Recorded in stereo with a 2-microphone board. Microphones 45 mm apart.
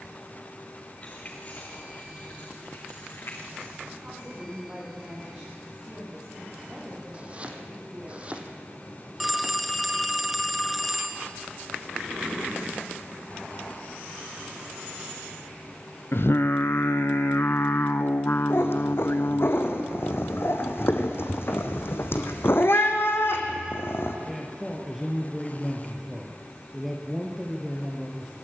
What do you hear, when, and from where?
1.0 s keys jangling: 30° left (ahead or behind), 7 m; by 3.9 s 65° left (ahead or behind), 6.5 m
4.0 s a woman speaking: 15° right (ahead or behind), 9 m
7.1 s chopping: 25° right (ahead or behind), 2 m
9.2 s a phone ringing: 5° right (ahead or behind), 0.7 m
16.1 s singing: 60° left (ahead or behind), 0.6 m
18.5 s a cat meowing: 60° left (ahead or behind), 2.5 m
24.3 s a man speaking: centre (ahead or behind), 2.5 m